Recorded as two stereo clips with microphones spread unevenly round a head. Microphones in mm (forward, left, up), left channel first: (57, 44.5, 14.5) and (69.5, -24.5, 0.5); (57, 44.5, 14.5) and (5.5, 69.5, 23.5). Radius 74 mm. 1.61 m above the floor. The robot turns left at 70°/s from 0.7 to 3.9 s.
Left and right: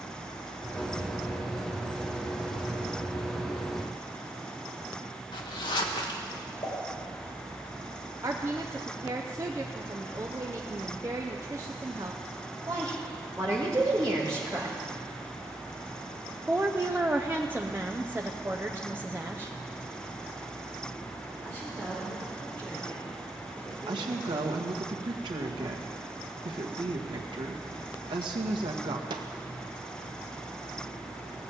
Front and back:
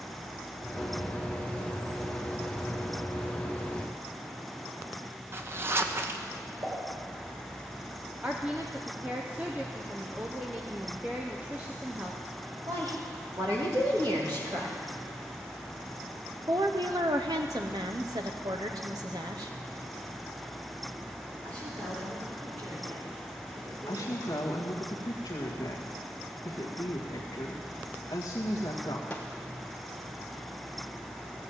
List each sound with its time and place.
5.3 s a zipper: 110° left, 0.9 m
6.6 s a pop: 150° left, 4 m
8.2 s a woman speaking: 145° right, 0.5 m
12.7 s a woman speaking: 155° right, 1.8 m
16.5 s a woman speaking: 160° right, 0.7 m
21.4 s a woman speaking: 175° right, 4 m
23.9 s a woman speaking: 80° right, 1.6 m
29.1 s a snare drum: 110° right, 0.6 m